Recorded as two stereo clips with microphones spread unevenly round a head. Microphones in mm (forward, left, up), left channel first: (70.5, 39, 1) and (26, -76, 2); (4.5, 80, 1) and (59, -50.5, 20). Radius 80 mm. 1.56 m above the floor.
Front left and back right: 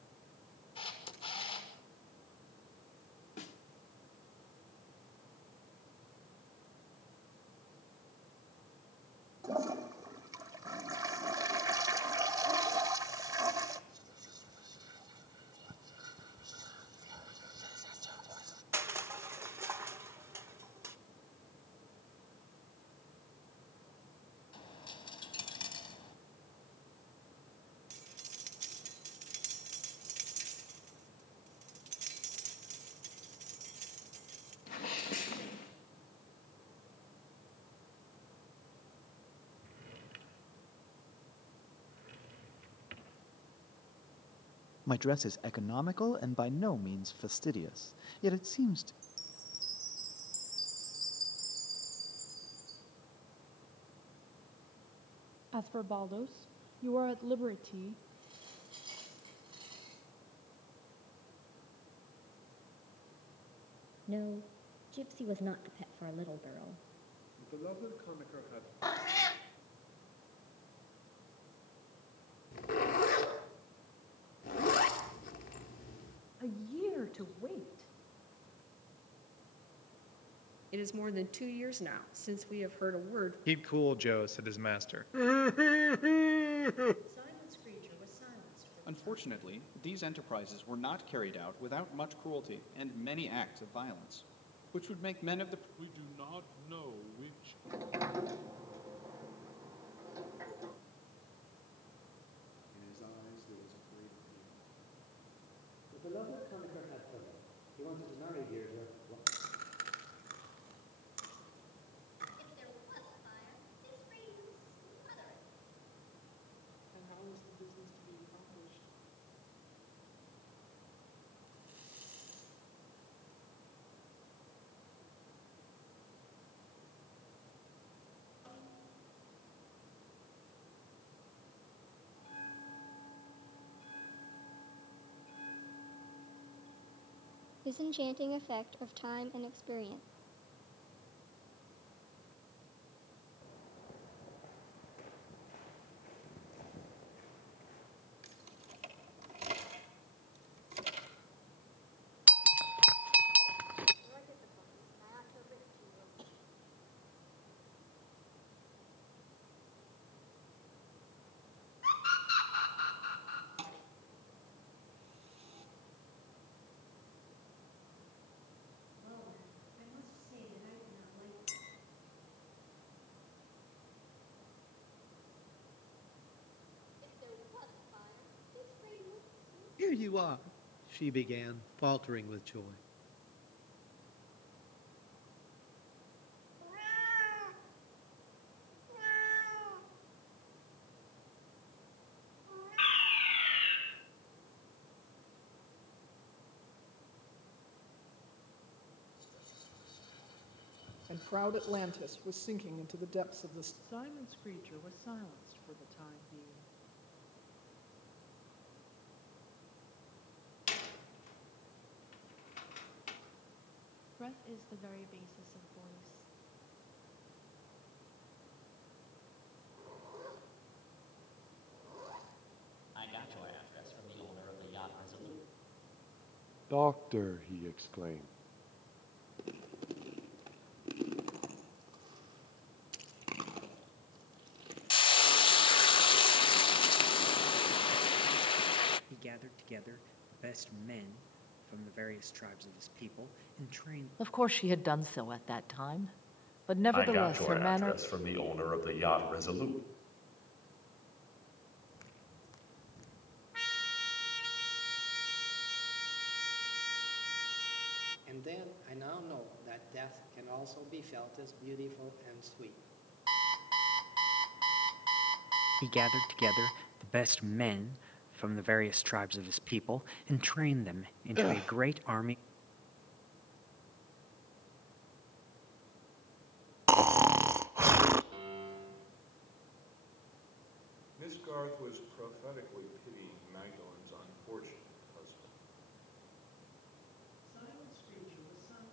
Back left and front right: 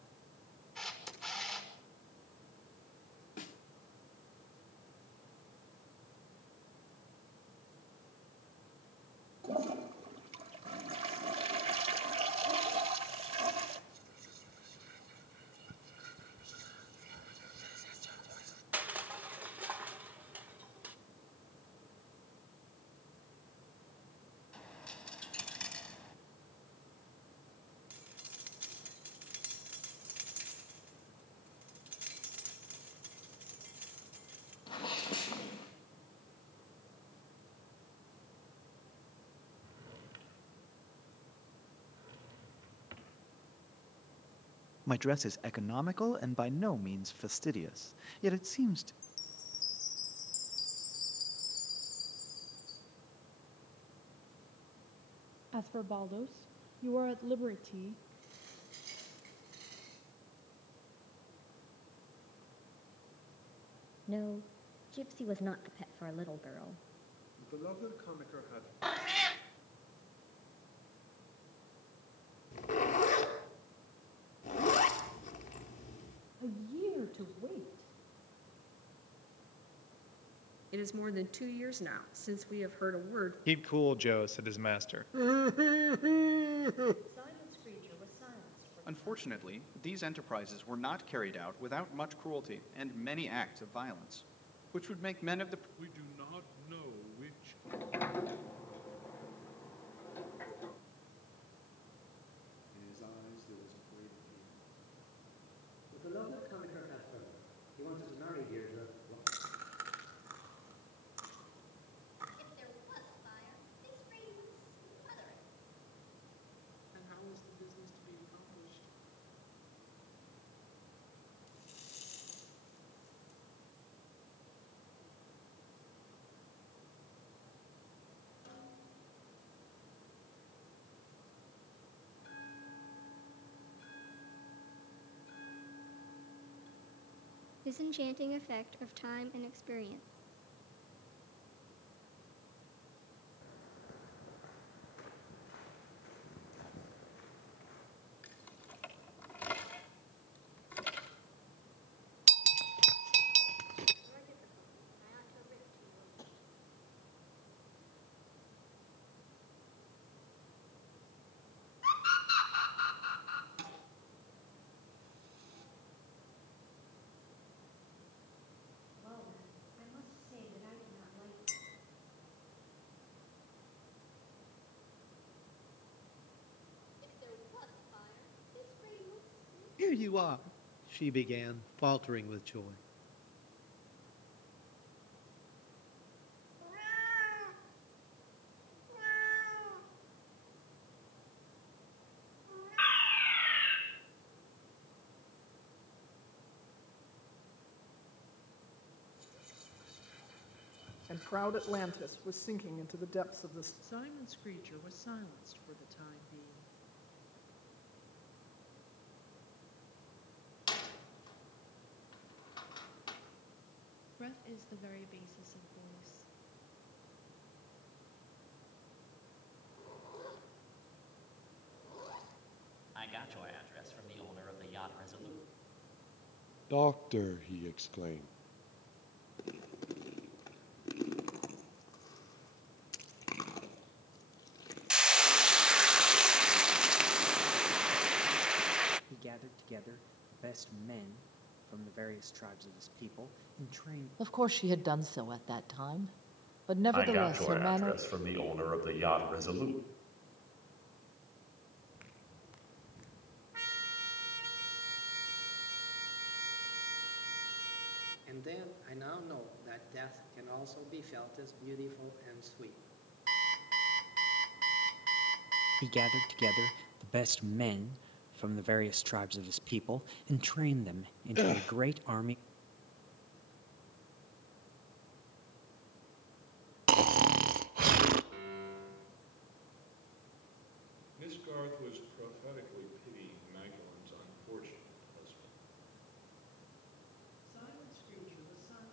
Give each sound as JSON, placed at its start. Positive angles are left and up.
{"t": 0.8, "sound": "a camera shutter", "azimuth_deg": 25, "distance_m": 6.0}
{"t": 3.4, "sound": "a snare drum", "azimuth_deg": 85, "distance_m": 1.7}
{"t": 9.4, "sound": "a toilet flushing", "azimuth_deg": -60, "distance_m": 1.7}
{"t": 13.9, "sound": "whispering", "azimuth_deg": -55, "distance_m": 1.2}
{"t": 18.7, "sound": "crushing", "azimuth_deg": -100, "distance_m": 0.8}
{"t": 24.5, "sound": "a dropped coin", "azimuth_deg": 25, "distance_m": 2.5}
{"t": 27.9, "sound": "cutlery clinking", "azimuth_deg": -145, "distance_m": 1.8}
{"t": 34.7, "sound": "a sneeze", "azimuth_deg": 55, "distance_m": 3.0}
{"t": 39.6, "sound": "a drawer", "azimuth_deg": -135, "distance_m": 3.0}
{"t": 44.9, "sound": "a man speaking", "azimuth_deg": 20, "distance_m": 0.6}
{"t": 49.0, "sound": "a chime", "azimuth_deg": 180, "distance_m": 3.0}
{"t": 55.5, "sound": "a woman speaking", "azimuth_deg": -85, "distance_m": 0.7}
{"t": 58.1, "sound": "dishes clattering", "azimuth_deg": -60, "distance_m": 8.5}
{"t": 64.1, "sound": "a woman speaking", "azimuth_deg": -155, "distance_m": 1.1}
{"t": 67.4, "sound": "a man speaking", "azimuth_deg": 110, "distance_m": 3.5}
{"t": 68.8, "sound": "a cat meowing", "azimuth_deg": 15, "distance_m": 1.5}
{"t": 72.5, "sound": "a zipper", "azimuth_deg": 75, "distance_m": 2.5}
{"t": 76.4, "sound": "a woman speaking", "azimuth_deg": -15, "distance_m": 2.5}
{"t": 80.7, "sound": "a woman speaking", "azimuth_deg": -95, "distance_m": 1.9}
{"t": 83.5, "sound": "a man speaking", "azimuth_deg": 80, "distance_m": 0.8}
{"t": 85.1, "sound": "laughter", "azimuth_deg": -10, "distance_m": 0.8}
{"t": 87.1, "sound": "a woman speaking", "azimuth_deg": -145, "distance_m": 6.5}
{"t": 88.9, "sound": "a man speaking", "azimuth_deg": 25, "distance_m": 2.0}
{"t": 95.8, "sound": "a man speaking", "azimuth_deg": -65, "distance_m": 2.0}
{"t": 97.7, "sound": "a sliding door", "azimuth_deg": -165, "distance_m": 0.7}
{"t": 102.7, "sound": "a man speaking", "azimuth_deg": 80, "distance_m": 3.0}
{"t": 105.9, "sound": "a man speaking", "azimuth_deg": 125, "distance_m": 5.5}
{"t": 109.3, "sound": "chewing", "azimuth_deg": -140, "distance_m": 4.5}
{"t": 112.4, "sound": "a woman speaking", "azimuth_deg": 90, "distance_m": 9.5}
{"t": 116.9, "sound": "a woman speaking", "azimuth_deg": 125, "distance_m": 5.0}
{"t": 121.5, "sound": "a rattle", "azimuth_deg": 170, "distance_m": 5.0}
{"t": 128.4, "sound": "a snare drum", "azimuth_deg": 155, "distance_m": 7.5}
{"t": 132.2, "sound": "a bell", "azimuth_deg": 125, "distance_m": 6.5}
{"t": 137.7, "sound": "a woman speaking", "azimuth_deg": -60, "distance_m": 0.9}
{"t": 143.4, "sound": "footsteps", "azimuth_deg": 120, "distance_m": 5.5}
{"t": 148.2, "sound": "keys jangling", "azimuth_deg": -165, "distance_m": 3.0}
{"t": 152.3, "sound": "a bell", "azimuth_deg": -35, "distance_m": 0.6}
{"t": 154.0, "sound": "a woman speaking", "azimuth_deg": -50, "distance_m": 6.5}
{"t": 156.2, "sound": "tapping", "azimuth_deg": -175, "distance_m": 3.5}
{"t": 161.8, "sound": "a scream", "azimuth_deg": 100, "distance_m": 5.5}
{"t": 163.6, "sound": "a thud", "azimuth_deg": -80, "distance_m": 4.5}
{"t": 169.0, "sound": "a woman speaking", "azimuth_deg": -150, "distance_m": 8.0}
{"t": 171.5, "sound": "a clink", "azimuth_deg": 90, "distance_m": 1.3}
{"t": 177.0, "sound": "a woman speaking", "azimuth_deg": 180, "distance_m": 5.0}
{"t": 179.8, "sound": "a man speaking", "azimuth_deg": 85, "distance_m": 0.6}
{"t": 186.6, "sound": "a cat meowing", "azimuth_deg": -105, "distance_m": 1.9}
{"t": 192.8, "sound": "a fire alarm", "azimuth_deg": 35, "distance_m": 5.5}
{"t": 199.2, "sound": "whispering", "azimuth_deg": 15, "distance_m": 6.5}
{"t": 201.1, "sound": "a woman speaking", "azimuth_deg": -170, "distance_m": 1.7}
{"t": 203.8, "sound": "a woman speaking", "azimuth_deg": 150, "distance_m": 1.8}
{"t": 210.7, "sound": "a door slam", "azimuth_deg": 50, "distance_m": 3.0}
{"t": 214.2, "sound": "a woman speaking", "azimuth_deg": 155, "distance_m": 2.5}
{"t": 219.6, "sound": "a zipper", "azimuth_deg": 180, "distance_m": 3.0}
{"t": 222.9, "sound": "a man speaking", "azimuth_deg": 20, "distance_m": 8.0}
{"t": 226.7, "sound": "a man speaking", "azimuth_deg": 170, "distance_m": 0.6}
{"t": 229.4, "sound": "chewing", "azimuth_deg": -175, "distance_m": 3.0}
{"t": 234.9, "sound": "frying", "azimuth_deg": 20, "distance_m": 0.5}
{"t": 239.1, "sound": "a man speaking", "azimuth_deg": -135, "distance_m": 1.3}
{"t": 244.2, "sound": "a woman speaking", "azimuth_deg": -10, "distance_m": 1.1}
{"t": 246.9, "sound": "a man speaking", "azimuth_deg": 0, "distance_m": 6.5}
{"t": 251.8, "sound": "footsteps", "azimuth_deg": 10, "distance_m": 4.0}
{"t": 253.5, "sound": "a trumpet", "azimuth_deg": -15, "distance_m": 0.9}
{"t": 258.3, "sound": "a man speaking", "azimuth_deg": -95, "distance_m": 3.0}
{"t": 263.3, "sound": "an alarm clock", "azimuth_deg": -70, "distance_m": 1.5}
{"t": 265.8, "sound": "a man speaking", "azimuth_deg": -35, "distance_m": 0.6}
{"t": 271.4, "sound": "a gasp", "azimuth_deg": 165, "distance_m": 0.7}
{"t": 276.9, "sound": "snoring", "azimuth_deg": -40, "distance_m": 0.6}
{"t": 278.3, "sound": "a piano", "azimuth_deg": -65, "distance_m": 4.0}
{"t": 281.2, "sound": "a man speaking", "azimuth_deg": -45, "distance_m": 8.0}
{"t": 287.4, "sound": "a woman speaking", "azimuth_deg": 85, "distance_m": 9.0}